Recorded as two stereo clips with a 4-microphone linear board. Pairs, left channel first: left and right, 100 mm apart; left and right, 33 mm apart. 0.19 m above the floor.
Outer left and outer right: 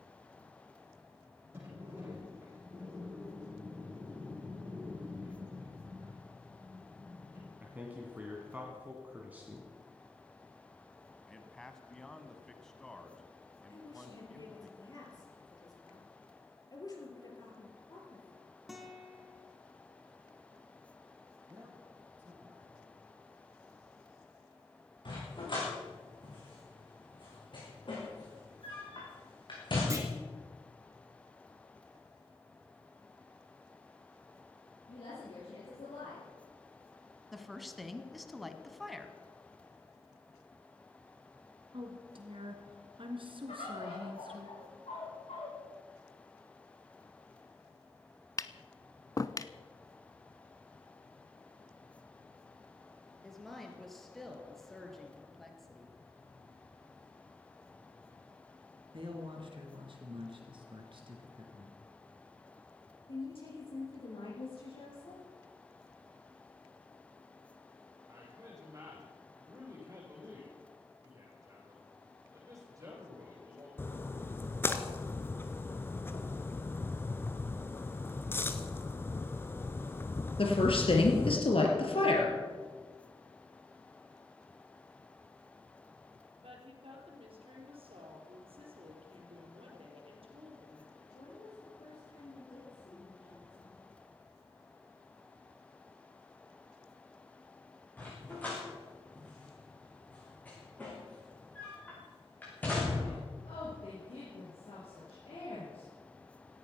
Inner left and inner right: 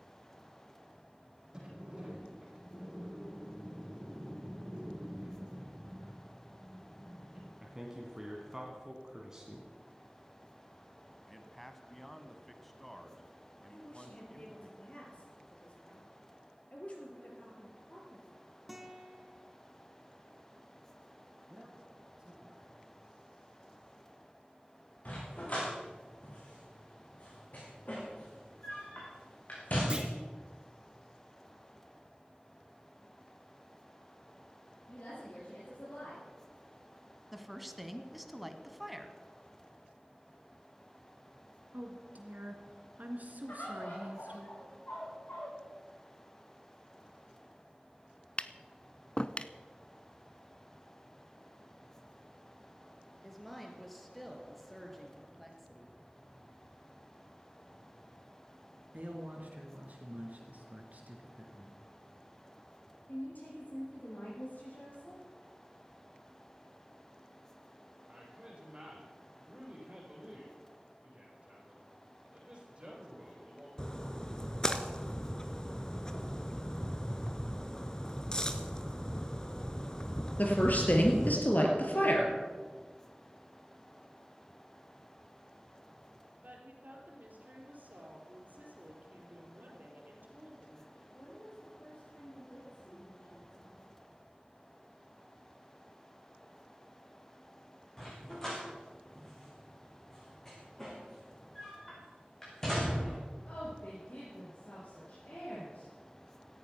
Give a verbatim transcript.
I thank you for your thoughtful courtesy. And pass beyond the fixed stars and plunge into the I wish we could have gotten the problem. You lessen your chances of life. The first thing is to light the fire. Oh dear, I'm so sorry, Hamster. His mind was still a surging perplexity. Dale watched her while she munched his large stick curtain. Can you take us into the light, Mister Joseph? I could not, really can't believe. Yeah, but this gentleman will... The first thing is to light the fire.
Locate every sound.
1.5 s a sliding door: 25° right (ahead or behind), 8.5 m
7.6 s a man speaking: 15° right (ahead or behind), 1.8 m
11.3 s a man speaking: 5° left (ahead or behind), 1.2 m
13.7 s a woman speaking: 40° left (ahead or behind), 4.5 m
18.7 s a guitar: centre (ahead or behind), 1.6 m
21.5 s a man speaking: 25° right (ahead or behind), 8 m
25.1 s a dog barking: 50° left (ahead or behind), 6 m
29.9 s a clunk: 30° right (ahead or behind), 2.5 m
34.9 s a woman speaking: 65° left (ahead or behind), 6 m
37.3 s a woman speaking: centre (ahead or behind), 1.3 m
41.7 s a woman speaking: 60° right (ahead or behind), 2.5 m
43.5 s a bird: 85° left, 6.5 m
48.4 s tapping: 35° left (ahead or behind), 0.6 m
53.2 s a woman speaking: 5° left (ahead or behind), 3 m
58.9 s a man speaking: 55° right (ahead or behind), 3.5 m
63.1 s a woman speaking: 65° left (ahead or behind), 9.5 m
68.1 s a man speaking: 35° right (ahead or behind), 8.5 m
73.8 s a splash: 25° left (ahead or behind), 1.2 m
80.4 s a woman speaking: 60° left (ahead or behind), 3.5 m
86.4 s a woman speaking: 65° right (ahead or behind), 4 m
91.1 s a woman speaking: 70° left (ahead or behind), 6 m
98.0 s a dog barking: 15° left (ahead or behind), 6.5 m
103.4 s a woman speaking: 65° left (ahead or behind), 5 m